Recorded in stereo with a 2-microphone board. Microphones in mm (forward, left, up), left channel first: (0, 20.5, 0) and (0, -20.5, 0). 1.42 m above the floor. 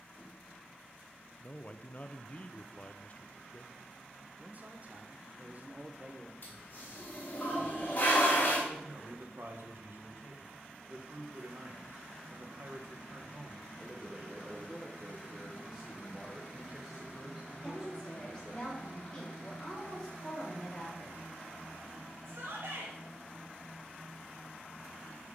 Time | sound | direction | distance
1.4 | a man speaking | 30° left (ahead or behind) | 0.6 m
4.4 | a man speaking | 35° right (ahead or behind) | 1.2 m
6.4 | a toilet flushing | 40° left (ahead or behind) | 3.5 m
8.7 | a man speaking | 60° right (ahead or behind) | 1.7 m
13.8 | a man speaking | 10° right (ahead or behind) | 1.4 m
17.6 | a woman speaking | 20° left (ahead or behind) | 3.5 m
22.2 | a shout | 70° right (ahead or behind) | 2 m